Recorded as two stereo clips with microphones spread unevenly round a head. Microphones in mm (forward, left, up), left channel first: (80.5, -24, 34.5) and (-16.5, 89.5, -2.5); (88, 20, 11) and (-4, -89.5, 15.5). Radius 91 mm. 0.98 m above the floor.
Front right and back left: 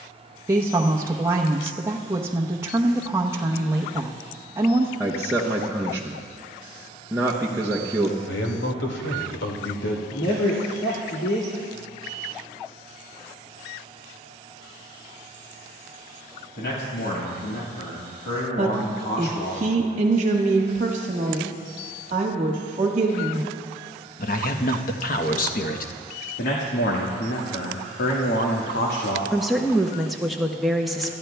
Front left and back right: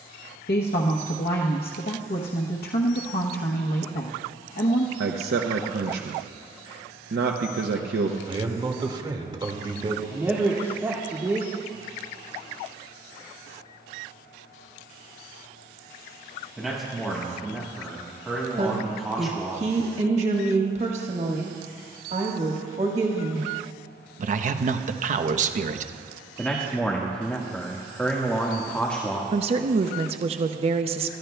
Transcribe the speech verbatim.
Faced almost to blindness, the backwoodsman determined upon turning late back, and once I accept my punishment, not because I killed. I am not afraid of the dead people. Never accept this. The next morning, the Nocturne, hurrying along the posh walk. If he injure me personally, I would forgive him. But I have not the power, Spirit. The next morning, the Nocturne, hurrying along the posh walk. From certain movements which looked very suspicious.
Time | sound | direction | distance
0.5 | a woman speaking | 60° left | 0.9 m
5.0 | a man speaking | 155° right | 0.8 m
8.3 | a man speaking | 70° right | 1.9 m
10.1 | a woman speaking | 55° right | 2 m
16.6 | a man speaking | 40° right | 6.5 m
18.6 | a woman speaking | 175° left | 1.5 m
24.2 | a man speaking | 100° right | 0.8 m
26.4 | a man speaking | 30° right | 1.6 m
29.3 | a woman speaking | 155° right | 0.6 m